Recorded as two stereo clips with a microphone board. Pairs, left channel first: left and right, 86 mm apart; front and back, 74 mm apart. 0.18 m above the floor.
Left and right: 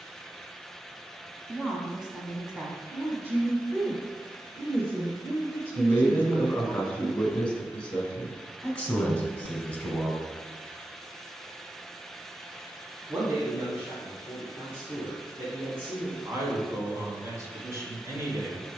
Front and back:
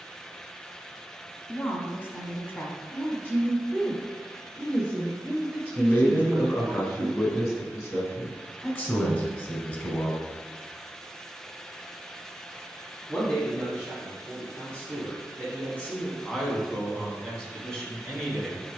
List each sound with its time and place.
1.5 s a woman speaking: 20° right, 1.1 m
2.9 s a woman speaking: 140° right, 1.2 m
5.8 s a man speaking: 20° left, 1.6 m
8.6 s a man speaking: 35° left, 1.5 m
13.1 s a man speaking: 50° right, 1.7 m
16.2 s a man speaking: 75° right, 1.8 m